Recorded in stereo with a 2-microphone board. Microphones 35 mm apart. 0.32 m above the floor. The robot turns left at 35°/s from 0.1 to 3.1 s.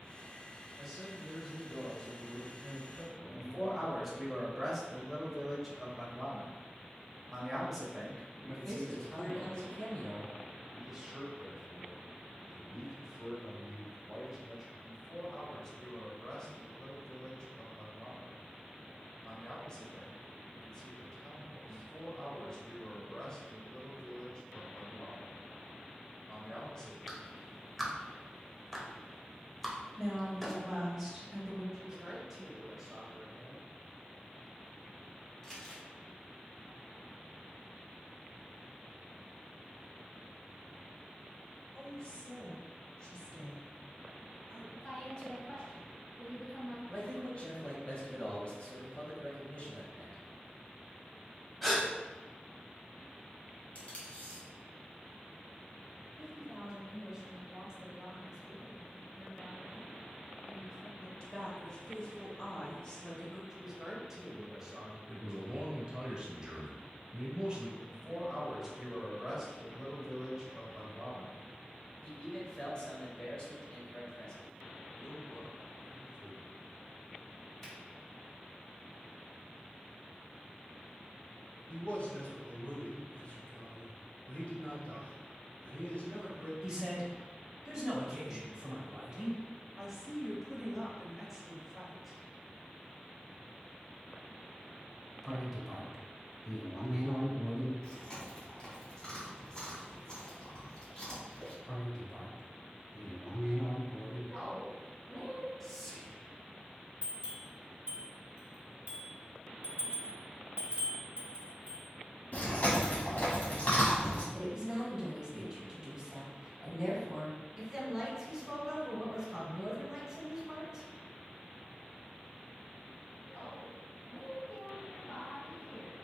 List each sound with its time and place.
0.8 s a man speaking: 10° right (ahead or behind), 1.1 m; by 4.0 s 15° left (ahead or behind), 1.1 m
3.3 s a man speaking: 5° left (ahead or behind), 1.1 m
8.5 s a man speaking: 25° left (ahead or behind), 1.8 m
10.7 s a man speaking: 10° right (ahead or behind), 1.3 m
14.8 s a man speaking: 20° left (ahead or behind), 0.9 m
21.6 s a man speaking: 20° left (ahead or behind), 0.9 m
27.1 s a clap: 5° left (ahead or behind), 0.8 m
30.0 s a woman speaking: 5° right (ahead or behind), 1.4 m
31.7 s a man speaking: 10° right (ahead or behind), 1.4 m
35.4 s crumpling: 15° left (ahead or behind), 1.5 m
41.8 s a woman speaking: 30° left (ahead or behind), 2.0 m
44.8 s a woman speaking: 25° left (ahead or behind), 1.9 m
46.9 s a man speaking: 40° left (ahead or behind), 1.2 m
51.6 s a gasp: 5° left (ahead or behind), 1.0 m
53.8 s tape being pulled: 50° left (ahead or behind), 1.3 m
56.2 s a woman speaking: 20° right (ahead or behind), 0.9 m
61.0 s a woman speaking: 25° left (ahead or behind), 1.0 m
63.5 s a man speaking: 10° right (ahead or behind), 1.0 m
65.1 s a man speaking: 25° right (ahead or behind), 1.2 m
67.8 s a man speaking: 10° right (ahead or behind), 1.7 m
72.0 s a man speaking: 25° left (ahead or behind), 1.1 m
75.0 s a man speaking: 20° left (ahead or behind), 1.3 m
77.6 s a finger snap: 15° left (ahead or behind), 1.8 m
81.7 s a man speaking: 40° left (ahead or behind), 1.1 m
86.6 s a man speaking: 10° right (ahead or behind), 1.7 m
89.8 s a woman speaking: 5° right (ahead or behind), 0.9 m
95.2 s a man speaking: centre (ahead or behind), 1.1 m
97.8 s chewing: 30° left (ahead or behind), 1.6 m
101.6 s a man speaking: 20° left (ahead or behind), 1.9 m
104.3 s a woman speaking: 25° left (ahead or behind), 1.6 m
105.6 s whispering: 5° left (ahead or behind), 0.8 m
107.0 s a bell: 30° right (ahead or behind), 1.3 m
112.3 s chewing: 55° left (ahead or behind), 1.6 m
114.3 s a woman speaking: 20° right (ahead or behind), 1.5 m
117.6 s a woman speaking: 10° right (ahead or behind), 2.0 m
123.3 s a woman speaking: 40° left (ahead or behind), 1.1 m